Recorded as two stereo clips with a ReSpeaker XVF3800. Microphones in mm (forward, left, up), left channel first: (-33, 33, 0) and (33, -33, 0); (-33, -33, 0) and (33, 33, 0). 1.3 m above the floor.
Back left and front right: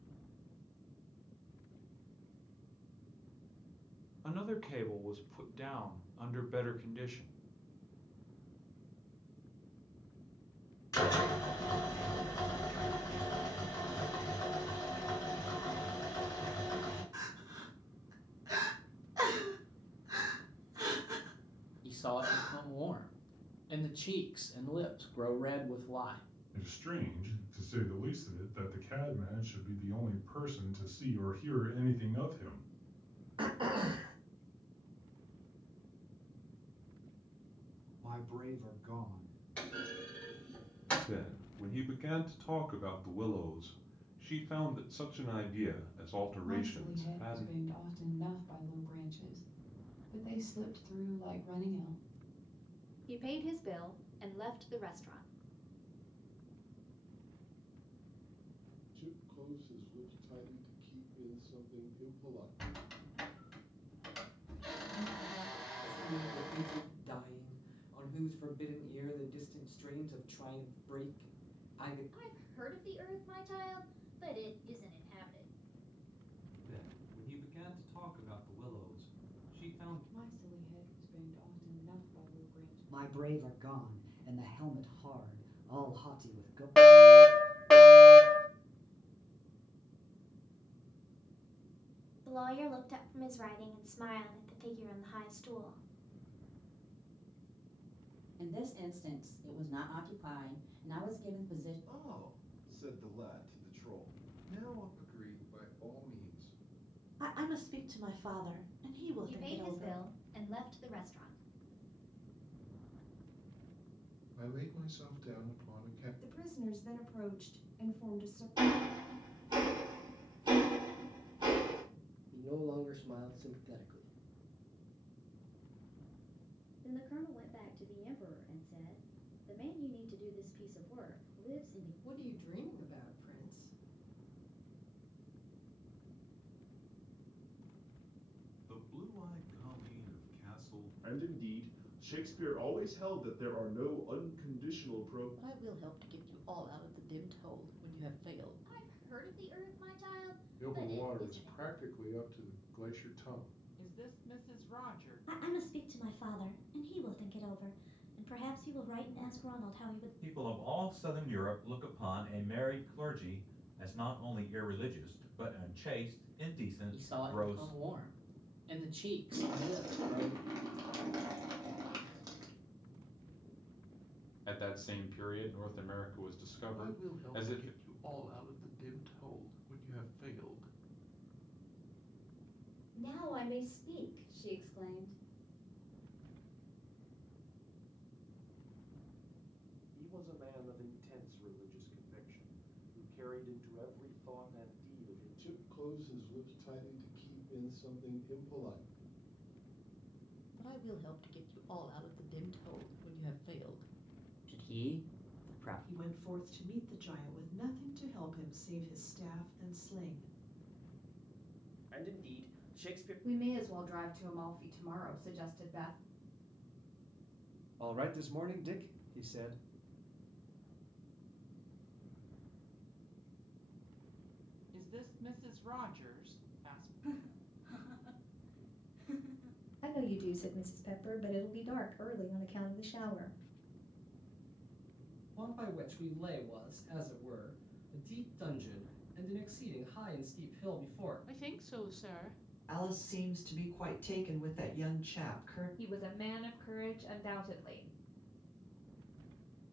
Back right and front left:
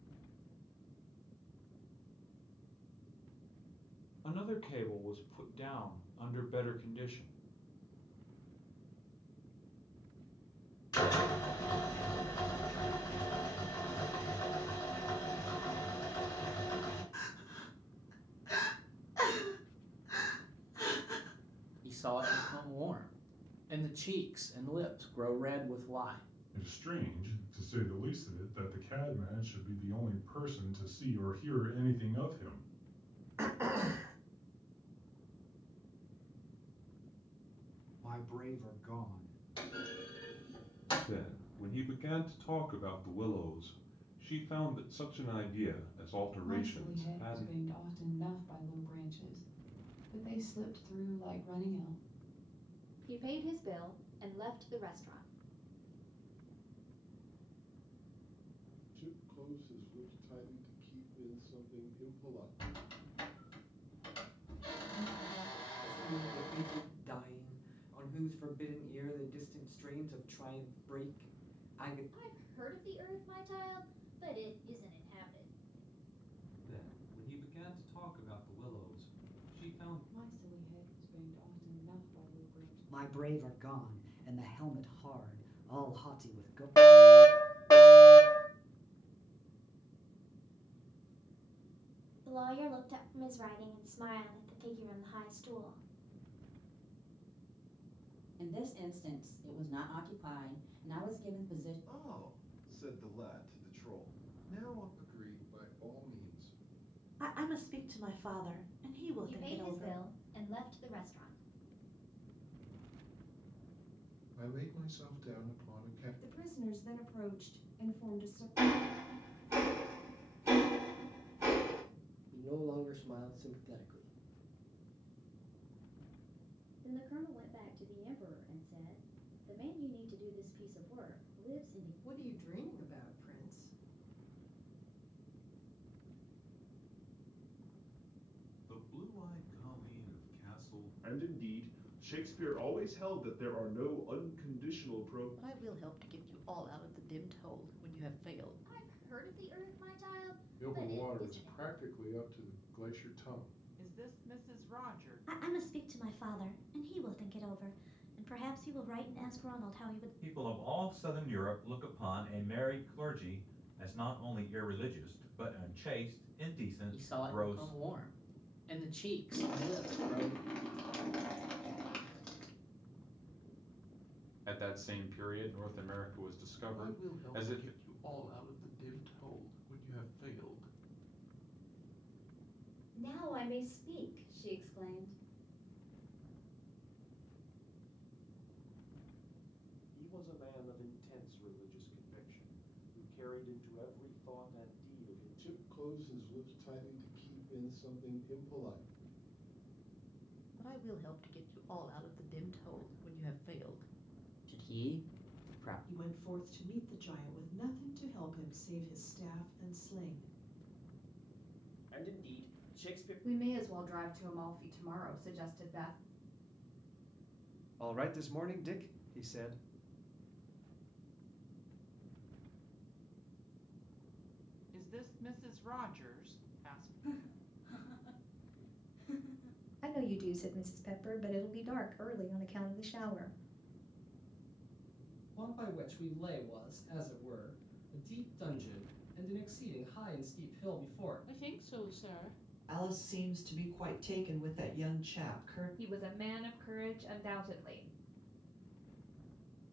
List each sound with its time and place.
4.2 s a man speaking: 135° right, 0.6 m
10.9 s a drill: 175° right, 1.9 m
17.1 s crying: 85° right, 0.8 m
21.8 s a man speaking: 100° left, 0.7 m
26.5 s a man speaking: 15° left, 1.5 m
33.4 s throat clearing: 15° right, 0.7 m
38.0 s a man speaking: 55° right, 0.9 m
39.6 s a clunk: 150° right, 1.5 m
41.1 s a man speaking: 135° right, 0.6 m
46.5 s a woman speaking: 170° left, 1.6 m
53.1 s a woman speaking: 45° left, 0.6 m
59.0 s a man speaking: 20° right, 1.0 m
62.6 s a squeak: 135° right, 1.8 m
65.8 s a man speaking: 155° left, 1.0 m
72.1 s a woman speaking: 35° left, 1.4 m
76.7 s a man speaking: 110° right, 2.0 m
80.1 s a woman speaking: 30° left, 1.0 m
82.9 s a man speaking: 45° right, 0.6 m
86.8 s a fire alarm: 140° right, 1.0 m
92.3 s a woman speaking: 50° left, 0.8 m
98.4 s a woman speaking: 5° left, 1.2 m
101.9 s a man speaking: 55° right, 1.0 m
105.0 s a man speaking: 65° left, 1.2 m
107.2 s a woman speaking: 20° right, 0.7 m
109.3 s a woman speaking: 130° right, 1.5 m
114.4 s a man speaking: 5° right, 1.5 m
116.2 s a woman speaking: 145° right, 1.5 m
118.6 s ticking: 10° right, 1.3 m
122.3 s a man speaking: straight ahead, 1.0 m
126.8 s a woman speaking: 60° left, 0.6 m
132.0 s a woman speaking: 165° left, 0.9 m
138.6 s a man speaking: 125° right, 1.7 m
141.0 s a man speaking: 15° right, 1.5 m
145.4 s a woman speaking: 35° right, 0.6 m
148.7 s a woman speaking: 10° right, 0.9 m
150.6 s a man speaking: 175° right, 0.9 m
153.8 s a woman speaking: 110° left, 0.7 m
155.3 s a woman speaking: 140° left, 0.9 m
160.2 s a man speaking: 10° right, 1.4 m
166.9 s a man speaking: 55° right, 0.9 m
169.3 s a splash: 60° right, 0.9 m
174.5 s a man speaking: 100° left, 0.8 m
176.7 s a woman speaking: 150° right, 1.2 m
182.9 s a woman speaking: 170° left, 1.5 m
189.9 s a man speaking: 110° right, 1.0 m
195.4 s a man speaking: 175° left, 1.3 m
200.6 s a woman speaking: 160° left, 0.6 m
204.5 s a man speaking: 160° right, 0.6 m
205.9 s a woman speaking: 125° right, 1.7 m
211.9 s a man speaking: 125° right, 0.9 m
213.2 s a woman speaking: 5° right, 0.9 m
217.8 s a man speaking: 40° right, 0.6 m
224.7 s a woman speaking: 35° right, 0.7 m
227.0 s laughter: 125° right, 1.3 m
229.8 s a woman speaking: 140° left, 0.9 m
235.4 s a man speaking: 115° right, 1.9 m
241.3 s a woman speaking: 140° right, 0.5 m
242.7 s a woman speaking: 65° left, 1.7 m
245.8 s a woman speaking: 90° left, 0.6 m